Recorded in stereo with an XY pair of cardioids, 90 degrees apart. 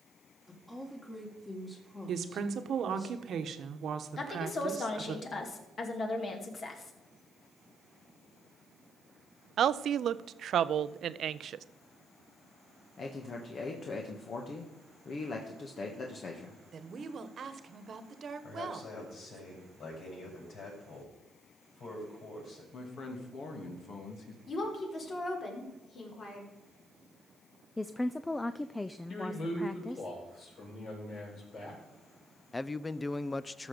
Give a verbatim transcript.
All the great things his principal occupation was the Nothing practice is so astonishing to us as another man's success. Elsie looked troubled and anxious. eighteen thirty-eight to eighteen forty, re-elected to state legislature. Then we will ask him about the dark well. Perhaps I ought to say, like any other tadpole. For of course, if my friend Florian phones, he's... You won't keep the store open? He inquired. His principal occupation he was the practice. The cloths from the young man's back. Have you been doing much training?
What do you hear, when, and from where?
0.5 s a woman speaking: 15° left, 2 m
2.1 s a woman speaking: 70° right, 1.2 m
4.2 s a woman speaking: 50° left, 2.5 m
9.6 s a woman speaking: 70° right, 0.5 m
13.0 s a man speaking: 55° left, 1.6 m
16.7 s a woman speaking: 50° right, 1.3 m
18.4 s a man speaking: 70° left, 7 m
22.7 s a man speaking: 60° left, 2.5 m
24.5 s a woman speaking: 55° left, 4.5 m
27.8 s a woman speaking: 15° left, 0.5 m
29.1 s a man speaking: 65° left, 6 m
32.5 s a man speaking: 25° left, 0.5 m